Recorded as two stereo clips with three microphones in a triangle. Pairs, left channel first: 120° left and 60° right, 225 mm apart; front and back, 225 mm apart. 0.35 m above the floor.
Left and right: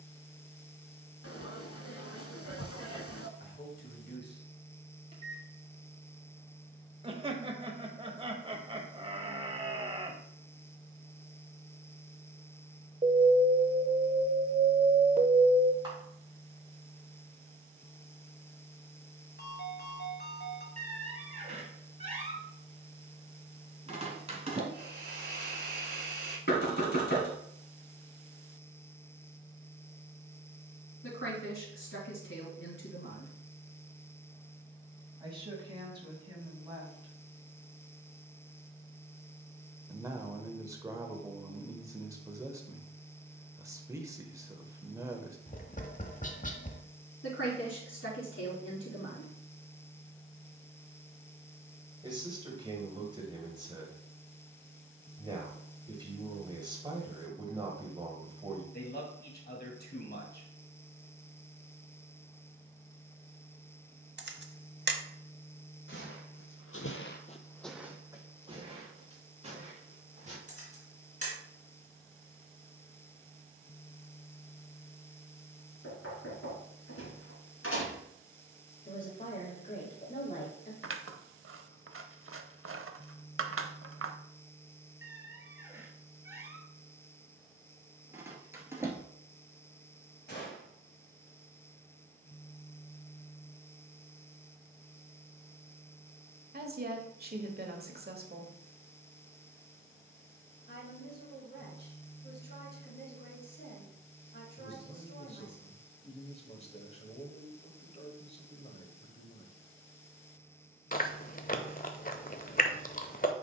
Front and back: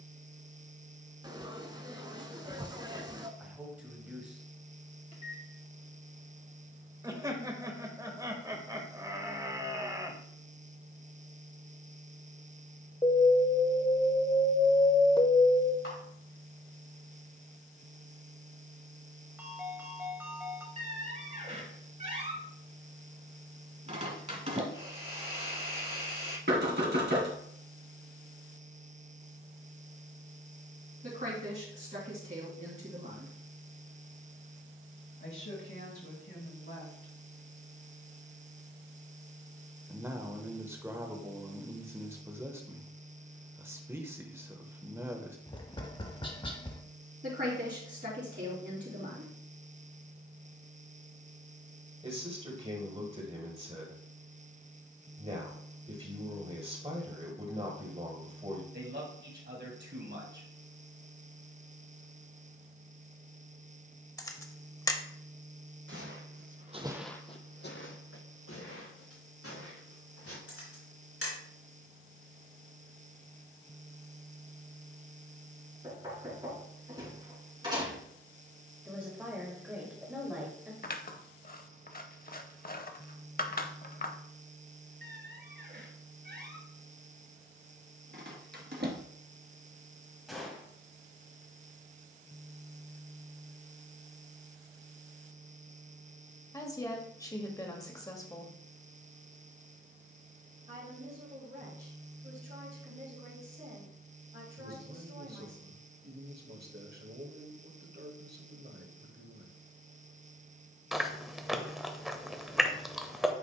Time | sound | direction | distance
1.2 | frying | 110° left | 0.7 m
3.4 | a man speaking | 100° left | 2 m
5.1 | a microwave | 20° right | 1.3 m
7.0 | laughter | 110° right | 1.1 m
13.0 | an alarm | 55° right | 0.9 m
15.8 | a camera shutter | 10° left | 4 m
19.4 | a ringtone | 100° left | 1.2 m
20.8 | a squeak | 120° right | 1.5 m
24.7 | a hiss | 140° left | 3 m
26.5 | knocking | 150° left | 2 m
31.0 | a woman speaking | 125° left | 3 m
35.2 | a woman speaking | 5° left | 2.5 m
39.9 | a man speaking | 115° right | 0.9 m
45.5 | tapping | 65° left | 0.7 m
47.2 | a woman speaking | 130° left | 3.5 m
52.0 | a man speaking | 125° right | 1.7 m
58.7 | a man speaking | 155° left | 1.8 m
64.2 | a camera shutter | 75° right | 0.7 m
65.9 | footsteps | 150° left | 1.8 m
70.5 | a camera shutter | 5° right | 3 m
75.8 | knocking | 110° left | 3 m
78.8 | a woman speaking | 100° left | 1.2 m
80.8 | scissors | 50° right | 0.6 m
85.0 | a squeak | 135° right | 1.1 m
90.3 | a gunshot | 90° left | 2 m
96.5 | a woman speaking | 70° right | 1.2 m
100.7 | a woman speaking | 130° left | 2 m
104.6 | a man speaking | 170° left | 1.3 m
110.9 | chewing | 90° left | 0.6 m